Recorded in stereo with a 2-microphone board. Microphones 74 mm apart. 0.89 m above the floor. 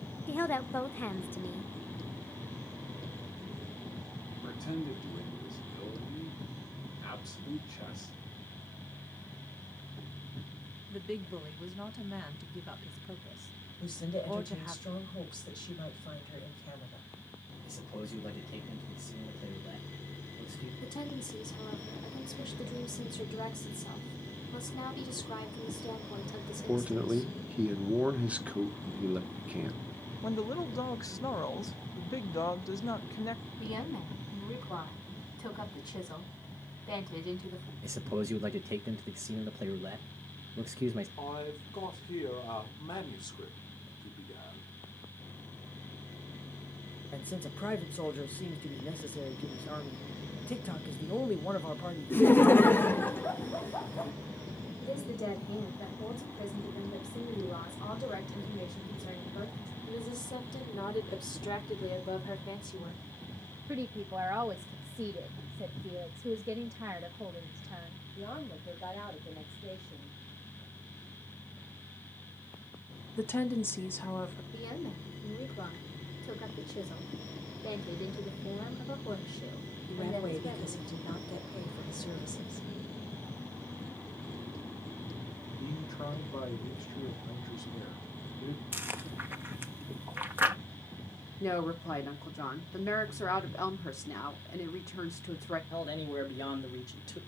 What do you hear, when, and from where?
0.3 s a woman speaking: 25° left (ahead or behind), 0.7 m
4.3 s a man speaking: 65° left (ahead or behind), 4.5 m
10.9 s a woman speaking: centre (ahead or behind), 0.9 m
13.8 s a woman speaking: 80° left, 4.5 m
17.6 s a man speaking: 65° left (ahead or behind), 3.5 m
20.8 s a woman speaking: 75° left (ahead or behind), 2.5 m
26.7 s a man speaking: 15° right (ahead or behind), 0.9 m
30.2 s a woman speaking: 50° left (ahead or behind), 0.6 m
33.6 s a woman speaking: 70° left (ahead or behind), 5.5 m
37.8 s a man speaking: 35° right (ahead or behind), 0.6 m
41.2 s a man speaking: 80° left, 1.8 m
47.1 s a man speaking: 20° left (ahead or behind), 1.0 m
52.1 s laughter: 30° left (ahead or behind), 0.6 m
54.8 s a woman speaking: 65° left (ahead or behind), 3 m
59.9 s a woman speaking: 80° left, 2 m
63.7 s a woman speaking: 30° right (ahead or behind), 0.7 m
68.2 s a woman speaking: 60° left (ahead or behind), 4.5 m
73.2 s a woman speaking: 30° left (ahead or behind), 1.0 m
74.5 s a woman speaking: 65° left (ahead or behind), 3 m
79.9 s a woman speaking: 75° left (ahead or behind), 2.5 m
85.6 s a man speaking: 65° left (ahead or behind), 2 m
88.7 s chewing: 25° right (ahead or behind), 0.8 m
91.4 s a woman speaking: 45° left (ahead or behind), 1.7 m
95.7 s a man speaking: 60° left (ahead or behind), 2.5 m